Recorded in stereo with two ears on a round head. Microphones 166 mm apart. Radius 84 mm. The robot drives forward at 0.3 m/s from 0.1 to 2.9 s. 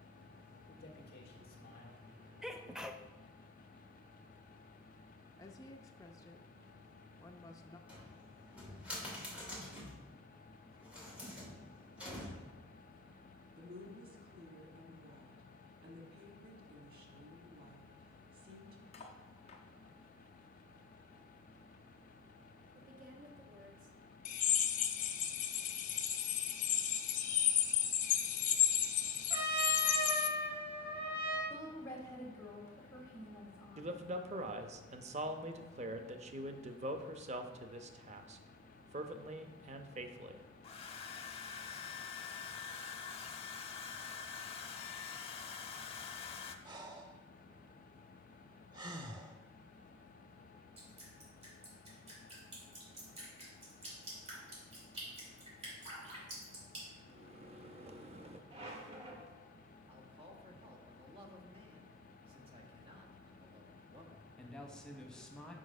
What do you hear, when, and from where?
0.7 s a man speaking: 60° left (ahead or behind), 1.5 m; by 2.0 s 50° left (ahead or behind), 1.7 m
2.4 s a sneeze: 5° right (ahead or behind), 0.6 m
5.4 s a woman speaking: 15° left (ahead or behind), 0.5 m
7.9 s a cupboard door: 5° right (ahead or behind), 2.5 m
13.6 s a woman speaking: 50° right (ahead or behind), 1.5 m
18.9 s cutlery clinking: 35° left (ahead or behind), 0.9 m
22.8 s a woman speaking: 45° right (ahead or behind), 1.5 m
24.2 s a drill: 45° left (ahead or behind), 0.5 m
29.3 s a trumpet: 30° right (ahead or behind), 1.2 m
31.5 s a woman speaking: 15° left (ahead or behind), 2 m
33.8 s a man speaking: 35° right (ahead or behind), 0.6 m
40.6 s a hair dryer: 35° left (ahead or behind), 0.6 m
46.6 s breathing: 20° right (ahead or behind), 0.5 m
50.8 s dripping: 35° right (ahead or behind), 2.5 m
57.1 s a microwave: 35° right (ahead or behind), 0.6 m
58.5 s a squeak: 35° right (ahead or behind), 1.2 m
59.9 s a man speaking: 30° right (ahead or behind), 1.3 m
64.4 s a woman speaking: 5° left (ahead or behind), 0.8 m